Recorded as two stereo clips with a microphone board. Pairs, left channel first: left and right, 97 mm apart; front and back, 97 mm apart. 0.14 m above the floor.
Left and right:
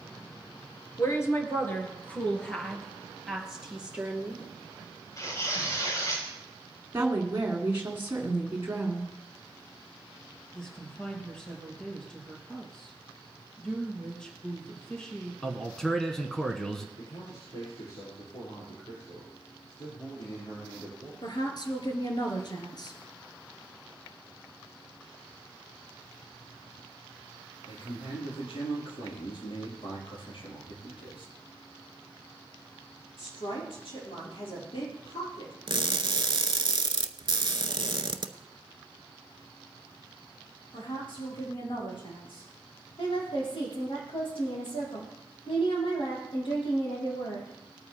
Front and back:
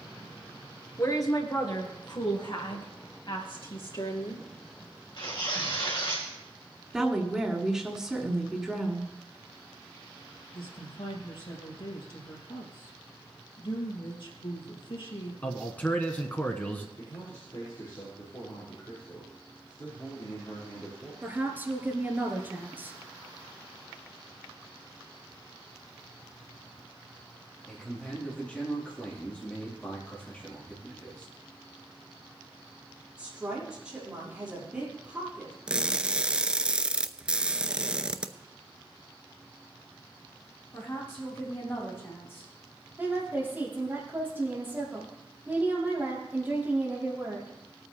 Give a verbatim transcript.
Where is my brother, cruel hag? Asked he sternly. Belling where we shall certainly be drowned. This confined her several days to her house, during which we officiate of alternatives and cordials. The Countess placed herself before Monte Cristo, still holding in her hand a book. Perhaps you'll give me another chance. A command of the general claims made by professional hypnotists. Striped Chipmunk has a big pocket. Perhaps you'll give me another chance. They left their seats and got close to me in a circle, leaning on my lap and drinking in every word.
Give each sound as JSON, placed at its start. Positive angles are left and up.
{"t": 1.0, "sound": "a woman speaking", "azimuth_deg": 45, "distance_m": 2.0}
{"t": 5.2, "sound": "tearing paper", "azimuth_deg": 40, "distance_m": 5.5}
{"t": 6.9, "sound": "a woman speaking", "azimuth_deg": -100, "distance_m": 1.6}
{"t": 10.5, "sound": "a woman speaking", "azimuth_deg": 10, "distance_m": 3.5}
{"t": 15.4, "sound": "a man speaking", "azimuth_deg": 20, "distance_m": 1.0}
{"t": 17.0, "sound": "a man speaking", "azimuth_deg": 55, "distance_m": 5.5}
{"t": 21.2, "sound": "a woman speaking", "azimuth_deg": 115, "distance_m": 2.0}
{"t": 27.7, "sound": "a man speaking", "azimuth_deg": 75, "distance_m": 4.0}
{"t": 33.2, "sound": "a woman speaking", "azimuth_deg": 100, "distance_m": 5.0}
{"t": 35.7, "sound": "crushing", "azimuth_deg": -105, "distance_m": 0.6}
{"t": 40.7, "sound": "a woman speaking", "azimuth_deg": 65, "distance_m": 7.0}
{"t": 43.0, "sound": "a woman speaking", "azimuth_deg": 110, "distance_m": 4.0}